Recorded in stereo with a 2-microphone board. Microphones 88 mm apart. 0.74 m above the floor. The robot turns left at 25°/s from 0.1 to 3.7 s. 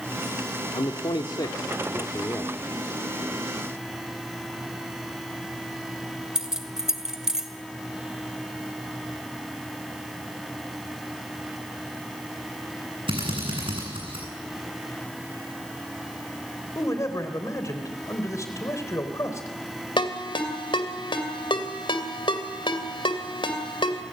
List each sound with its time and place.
0.7 s a man speaking: 75° left, 1.6 m; by 2.5 s 30° left, 1.6 m
6.3 s keys jangling: 5° right (ahead or behind), 1.8 m
13.1 s a drill: 85° right, 9.5 m
16.8 s a man speaking: 35° left (ahead or behind), 3.5 m
20.0 s a ringtone: 70° left (ahead or behind), 2.5 m